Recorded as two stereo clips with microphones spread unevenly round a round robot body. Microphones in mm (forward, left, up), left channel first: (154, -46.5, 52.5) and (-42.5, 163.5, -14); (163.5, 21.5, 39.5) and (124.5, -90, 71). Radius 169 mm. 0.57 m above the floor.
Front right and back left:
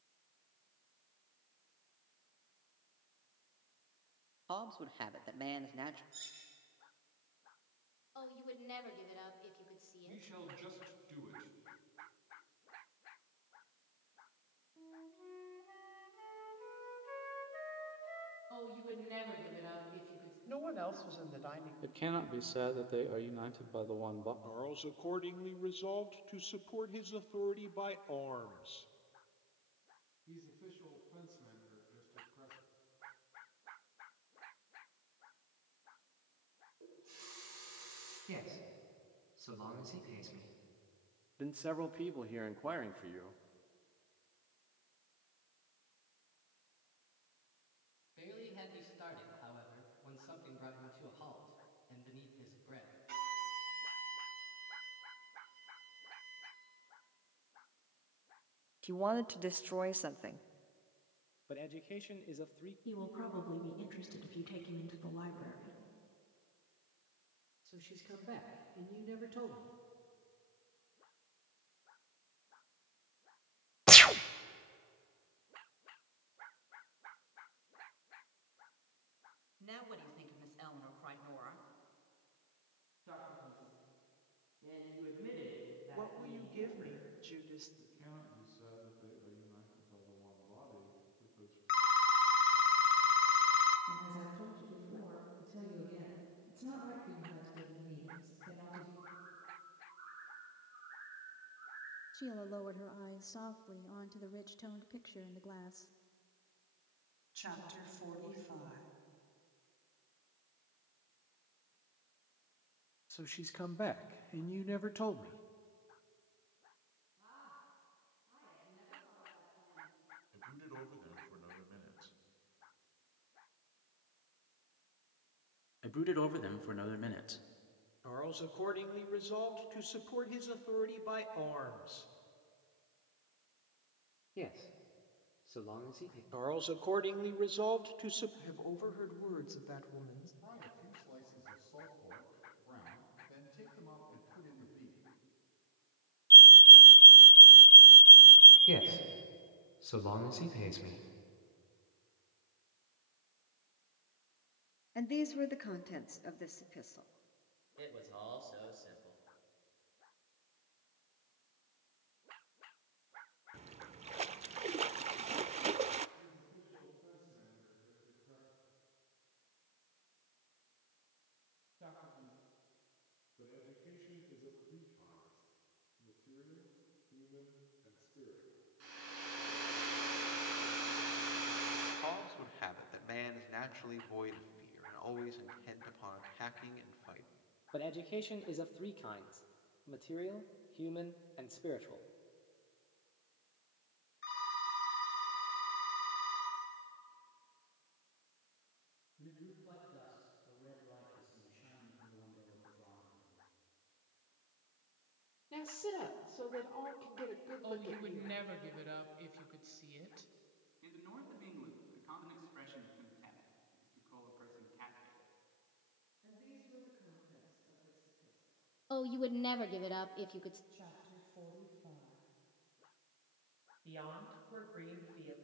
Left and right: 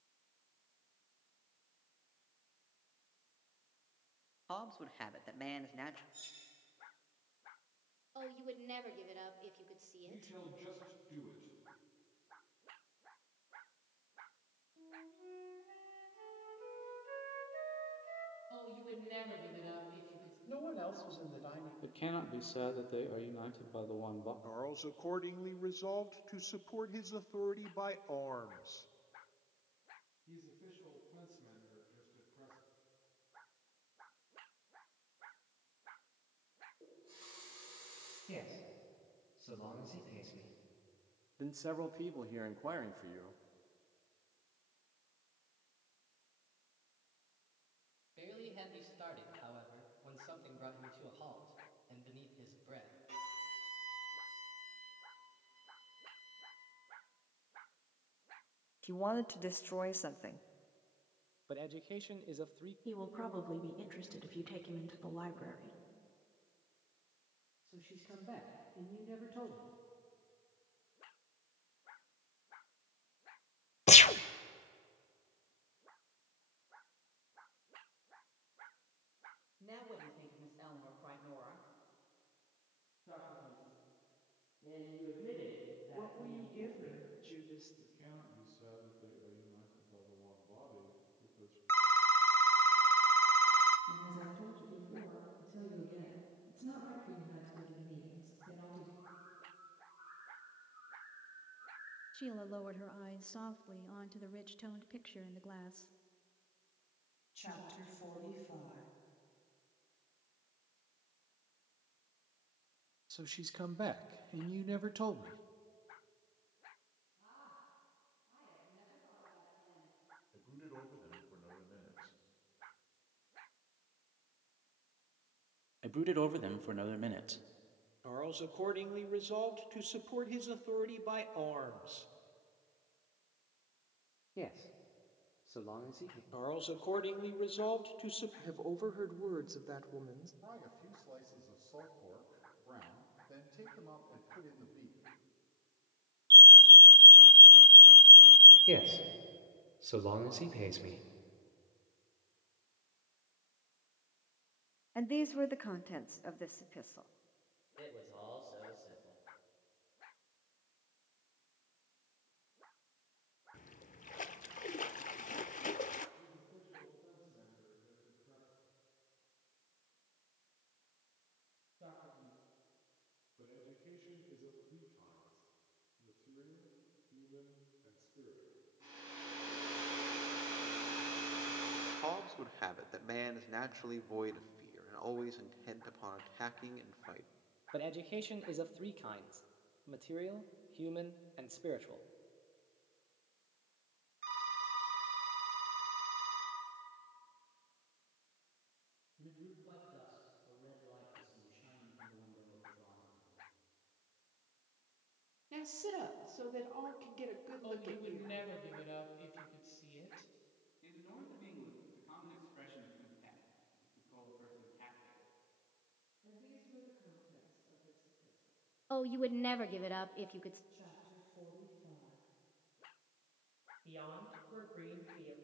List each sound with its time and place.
4.5 s a man speaking: 120° left, 0.7 m
6.1 s cutlery clinking: 165° right, 5 m
8.2 s a woman speaking: 95° right, 1.7 m
10.1 s a man speaking: 160° left, 5.5 m
14.8 s a flute: 135° right, 1.9 m
18.5 s a woman speaking: 145° right, 6 m
20.4 s a woman speaking: 45° left, 3.5 m
21.8 s a man speaking: 70° left, 1.5 m
24.4 s a man speaking: 30° left, 0.9 m
30.3 s a man speaking: 150° right, 4 m
36.8 s a running tap: 175° left, 9.5 m
38.3 s a man speaking: 115° left, 5.5 m
41.4 s a man speaking: 175° right, 0.7 m
48.2 s a man speaking: 80° right, 4.5 m
53.1 s a violin: 165° right, 2.0 m
58.8 s a woman speaking: 80° left, 0.6 m
61.5 s a man speaking: 105° right, 0.6 m
62.9 s a woman speaking: 20° right, 4 m
67.7 s a man speaking: 160° left, 1.9 m
73.9 s a gunshot: 35° left, 0.6 m
79.6 s a woman speaking: 175° left, 2 m
83.1 s a man speaking: 140° left, 7.5 m
85.9 s a woman speaking: 145° left, 2.5 m
87.8 s a man speaking: 145° right, 6 m
91.7 s a phone ringing: straight ahead, 1.7 m
93.9 s a woman speaking: 155° right, 9 m
99.0 s a bird: 155° left, 7.5 m
102.1 s a woman speaking: 45° left, 1.2 m
107.3 s a woman speaking: 100° left, 4.5 m
113.1 s a man speaking: 150° right, 0.6 m
117.2 s a woman speaking: 150° right, 6.5 m
120.3 s a man speaking: 160° left, 2.5 m
125.8 s a man speaking: 95° right, 1.0 m
128.0 s a man speaking: 95° right, 1.4 m
134.4 s a man speaking: 20° left, 1.4 m
136.3 s a man speaking: 70° left, 1.3 m
138.4 s a woman speaking: 45° right, 1.5 m
140.4 s a man speaking: 50° right, 3.5 m
146.3 s a fire alarm: 150° right, 1.5 m
148.7 s a man speaking: 95° right, 1.9 m
154.9 s a woman speaking: 15° left, 0.9 m
157.8 s a man speaking: 175° left, 2.5 m
163.5 s a splash: 60° left, 0.5 m
166.2 s a man speaking: 170° left, 9 m
171.8 s a man speaking: 160° right, 3.5 m
173.4 s a man speaking: 110° right, 5.5 m
178.8 s a hair dryer: 175° left, 8 m
182.0 s a man speaking: 40° right, 1.4 m
187.7 s a man speaking: 130° right, 0.9 m
194.2 s a phone ringing: 110° right, 5 m
199.2 s a man speaking: 105° right, 7.5 m
205.5 s a woman speaking: 125° right, 1.7 m
207.6 s a woman speaking: 85° left, 3 m
210.8 s a man speaking: 110° left, 5.5 m
216.2 s a woman speaking: 170° right, 7.5 m
218.9 s a woman speaking: 35° left, 0.8 m
220.7 s a woman speaking: 155° right, 2.5 m
223.8 s a woman speaking: 155° right, 4 m